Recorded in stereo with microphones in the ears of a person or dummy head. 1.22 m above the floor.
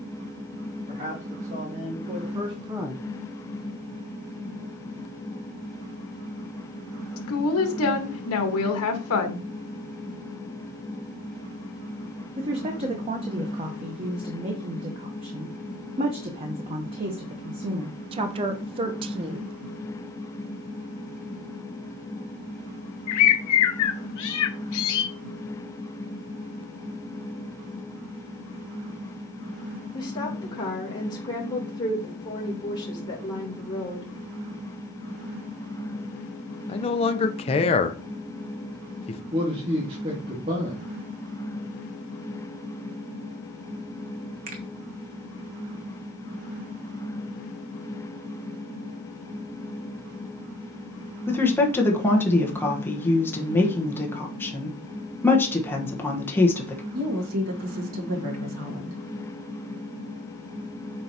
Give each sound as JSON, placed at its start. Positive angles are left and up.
{"t": 0.9, "sound": "a man speaking", "side_deg": -40, "distance_m": 2.5}
{"t": 7.2, "sound": "a woman speaking", "side_deg": 75, "distance_m": 1.4}
{"t": 12.4, "sound": "a woman speaking", "side_deg": -30, "distance_m": 0.9}
{"t": 18.1, "sound": "a woman speaking", "side_deg": -30, "distance_m": 0.9}
{"t": 23.1, "sound": "a bird", "side_deg": 75, "distance_m": 0.6}
{"t": 29.9, "sound": "a woman speaking", "side_deg": 20, "distance_m": 3.0}
{"t": 36.7, "sound": "a man speaking", "side_deg": 25, "distance_m": 0.6}
{"t": 39.3, "sound": "a man speaking", "side_deg": -30, "distance_m": 1.7}
{"t": 44.5, "sound": "a finger snap", "side_deg": -40, "distance_m": 1.1}
{"t": 51.3, "sound": "a woman speaking", "side_deg": 10, "distance_m": 1.2}
{"t": 56.9, "sound": "a woman speaking", "side_deg": -75, "distance_m": 1.8}